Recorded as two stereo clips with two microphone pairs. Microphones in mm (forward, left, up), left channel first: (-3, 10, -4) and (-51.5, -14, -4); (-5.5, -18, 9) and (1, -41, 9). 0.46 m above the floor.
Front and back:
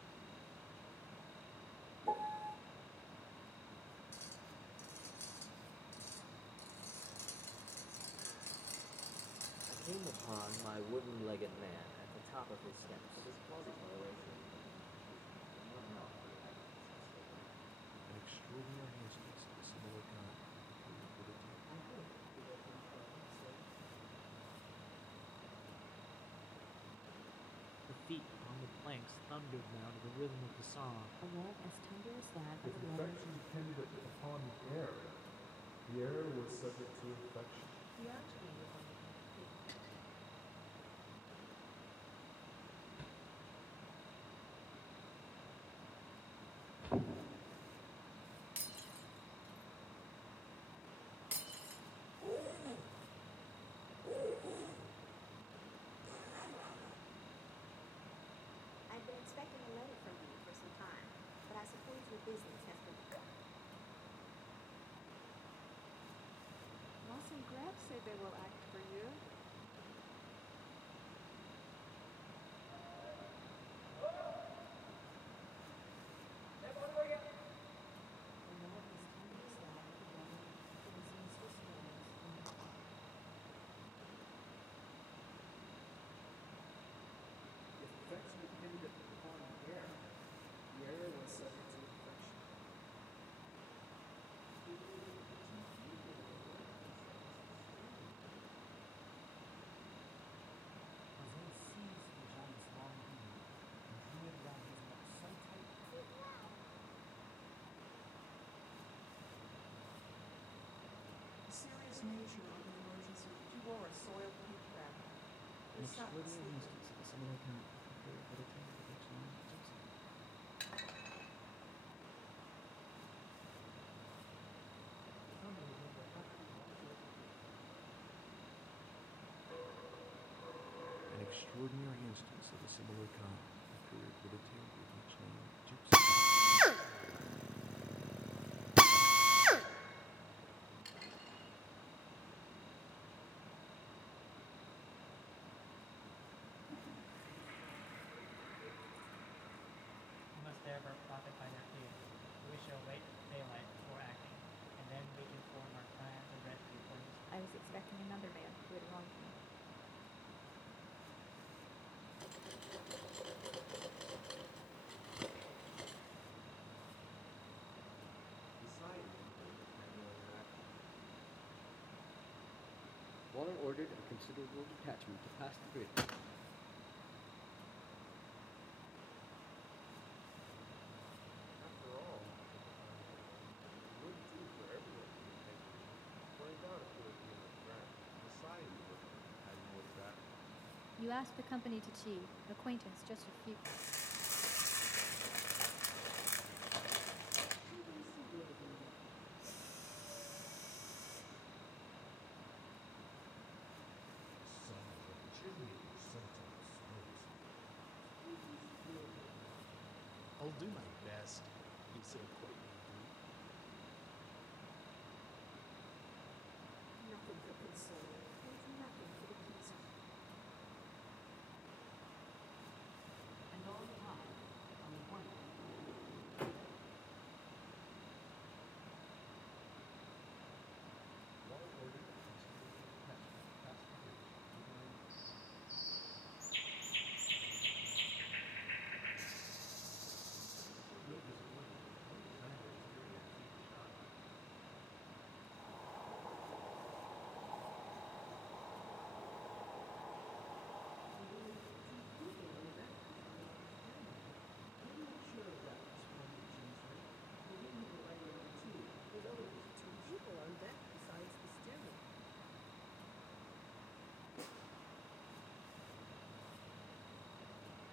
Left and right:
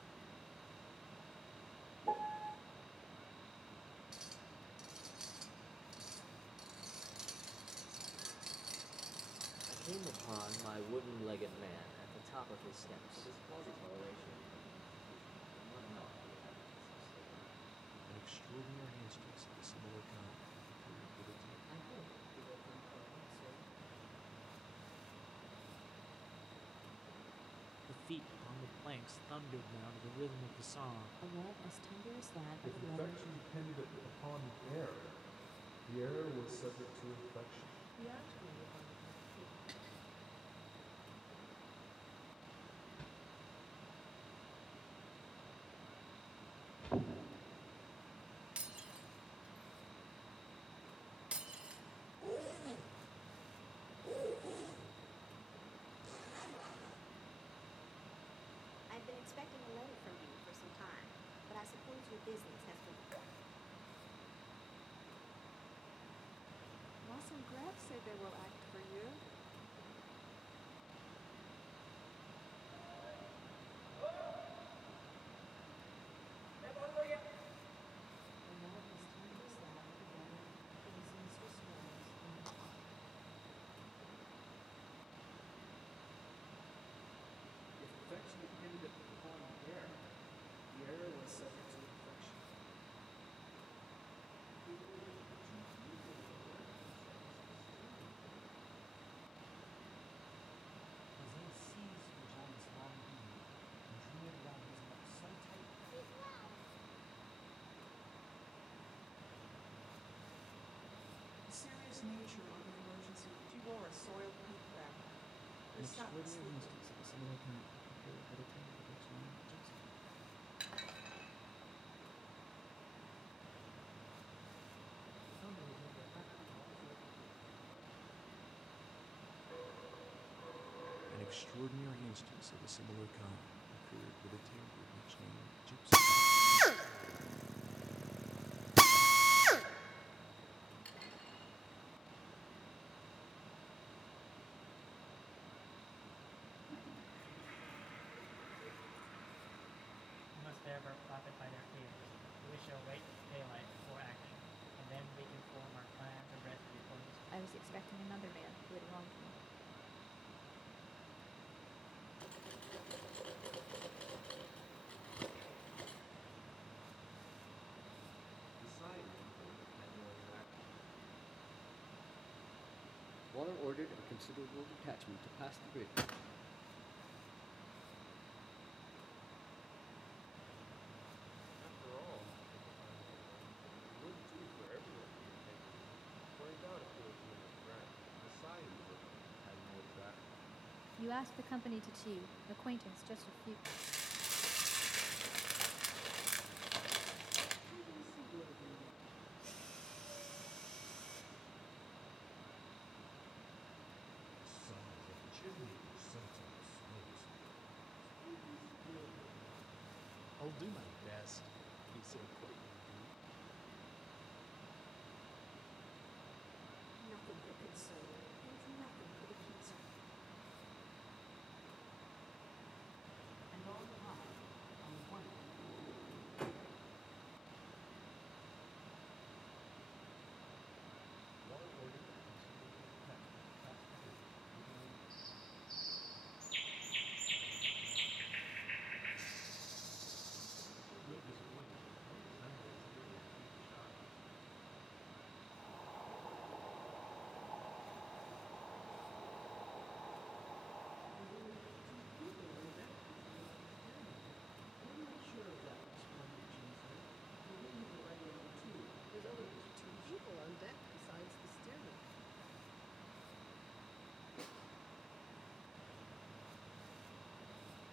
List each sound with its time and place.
2.1 s a piano: 120° right, 0.5 m
4.1 s a clink: 15° right, 1.3 m
9.7 s a man speaking: 135° right, 1.5 m
13.2 s a man speaking: 10° right, 7 m
18.0 s a man speaking: 115° right, 1.3 m
21.7 s a man speaking: 20° left, 8.5 m
27.9 s a man speaking: 40° left, 0.7 m
31.2 s a woman speaking: 130° right, 1.2 m
32.6 s a man speaking: 65° left, 2.5 m
38.0 s a woman speaking: 55° right, 2.5 m
39.7 s a snare drum: 15° right, 4.5 m
43.0 s a whoosh: 145° left, 2.0 m
48.6 s breaking glass: 100° right, 1.9 m
52.2 s a zipper: 170° right, 0.7 m
58.9 s a woman speaking: 15° left, 1.6 m
63.1 s dripping: 5° right, 2.0 m
67.0 s a woman speaking: 150° left, 1.0 m
72.7 s a shout: straight ahead, 7.5 m
78.5 s a woman speaking: 15° right, 8.5 m
82.5 s a clap: 50° left, 5.5 m
87.8 s a man speaking: 15° right, 6.5 m
94.7 s a woman speaking: 50° left, 10 m
101.2 s a man speaking: 155° left, 2.0 m
105.8 s a child speaking: 70° left, 1.1 m
111.5 s a woman speaking: 10° left, 4 m
113.5 s a woman speaking: 25° right, 2.5 m
115.7 s a man speaking: 90° left, 1.2 m
120.6 s dishes clattering: 40° right, 2 m
125.3 s a man speaking: 20° left, 4 m
129.5 s a dropped coin: 80° left, 0.6 m
131.1 s a man speaking: 150° right, 0.9 m
135.9 s a drill: 160° right, 0.6 m
140.8 s dishes clattering: 100° left, 5.5 m
146.6 s a toilet flushing: 75° left, 5.5 m
150.3 s a man speaking: 40° right, 3 m
157.3 s a woman speaking: 10° left, 1.2 m
162.2 s cutlery clinking: 130° left, 3 m
168.6 s a man speaking: 40° left, 4.5 m
173.3 s a man speaking: 15° left, 0.8 m
176.0 s a gunshot: 95° left, 0.9 m
181.6 s a man speaking: 170° right, 1.6 m
188.2 s a man speaking: 50° right, 2.5 m
191.0 s a woman speaking: 95° right, 0.7 m
193.7 s dishes clattering: straight ahead, 1.1 m
197.7 s a woman speaking: 10° right, 6 m
199.4 s a drill: 50° left, 4.5 m
204.4 s a man speaking: 30° right, 5.5 m
208.2 s a woman speaking: 75° left, 6 m
210.4 s a man speaking: 120° left, 0.8 m
217.0 s a woman speaking: 10° right, 8.5 m
223.5 s a man speaking: 115° left, 5 m
225.6 s a sliding door: 70° left, 1.6 m
231.5 s a man speaking: 55° right, 2.5 m
235.1 s a bird: 50° left, 7.5 m
240.8 s a man speaking: 70° left, 5.5 m
245.5 s boiling: 100° left, 7.5 m
251.2 s a woman speaking: 20° right, 8 m
254.8 s a woman speaking: 35° left, 6.5 m
259.1 s a woman speaking: 130° right, 1.2 m
264.4 s a snare drum: 60° left, 4 m